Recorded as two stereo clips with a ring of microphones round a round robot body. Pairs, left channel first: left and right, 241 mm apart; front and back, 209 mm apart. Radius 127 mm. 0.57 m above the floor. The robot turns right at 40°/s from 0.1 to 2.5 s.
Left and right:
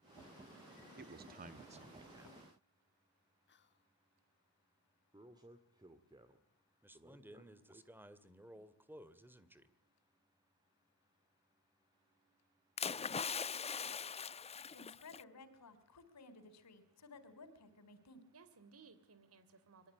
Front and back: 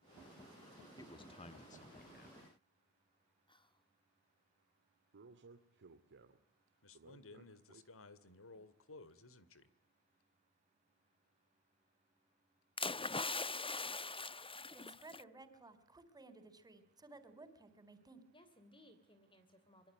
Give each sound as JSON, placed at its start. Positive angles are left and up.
{"t": 1.0, "sound": "a man speaking", "azimuth_deg": -70, "distance_m": 0.9}
{"t": 3.5, "sound": "whispering", "azimuth_deg": 60, "distance_m": 1.9}
{"t": 5.1, "sound": "a man speaking", "azimuth_deg": -160, "distance_m": 2.0}
{"t": 6.8, "sound": "a man speaking", "azimuth_deg": -10, "distance_m": 2.0}
{"t": 12.8, "sound": "a splash", "azimuth_deg": 45, "distance_m": 0.6}
{"t": 14.7, "sound": "a woman speaking", "azimuth_deg": 110, "distance_m": 4.5}
{"t": 18.3, "sound": "a woman speaking", "azimuth_deg": -70, "distance_m": 3.0}